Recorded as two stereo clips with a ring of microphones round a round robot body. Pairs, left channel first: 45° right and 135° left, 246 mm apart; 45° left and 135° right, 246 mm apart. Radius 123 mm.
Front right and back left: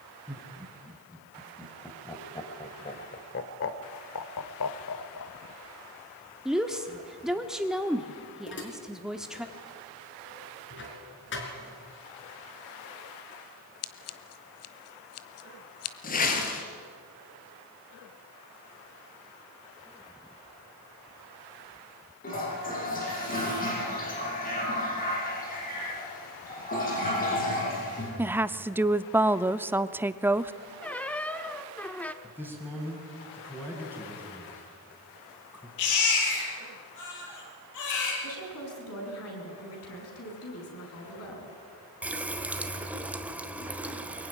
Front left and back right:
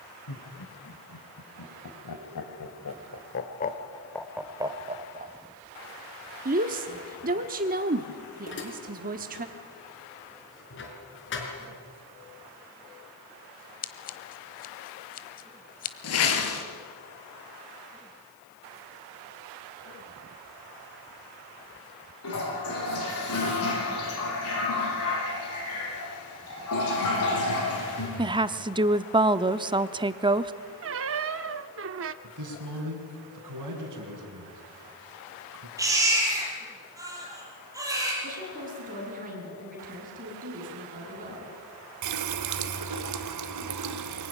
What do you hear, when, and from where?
0.3 s laughter: 50° left, 5 m; by 5.3 s 80° right, 2.5 m
6.5 s a woman speaking: 140° right, 1.0 m
8.5 s dishes clattering: straight ahead, 4.5 m
13.8 s scissors: 15° right, 1.2 m
16.0 s a whoosh: 15° left, 3.5 m
22.2 s a toilet flushing: 15° left, 9 m
28.2 s a woman speaking: 160° right, 0.6 m
30.8 s a squeak: 130° right, 0.9 m
32.2 s a man speaking: 130° right, 4 m
35.8 s a baby crying: 55° right, 6.5 m
38.2 s a woman speaking: 75° right, 7 m
42.0 s a running tap: 140° right, 1.3 m